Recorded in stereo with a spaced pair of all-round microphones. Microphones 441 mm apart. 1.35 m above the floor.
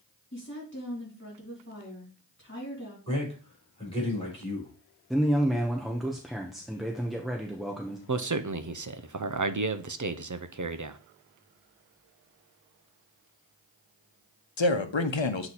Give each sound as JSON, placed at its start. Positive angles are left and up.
{"t": 0.3, "sound": "a woman speaking", "side_deg": 25, "distance_m": 3.5}
{"t": 3.1, "sound": "a man speaking", "side_deg": 15, "distance_m": 4.0}
{"t": 5.1, "sound": "a man speaking", "side_deg": 0, "distance_m": 0.8}
{"t": 8.1, "sound": "a man speaking", "side_deg": -45, "distance_m": 0.6}
{"t": 14.6, "sound": "a man speaking", "side_deg": 85, "distance_m": 0.8}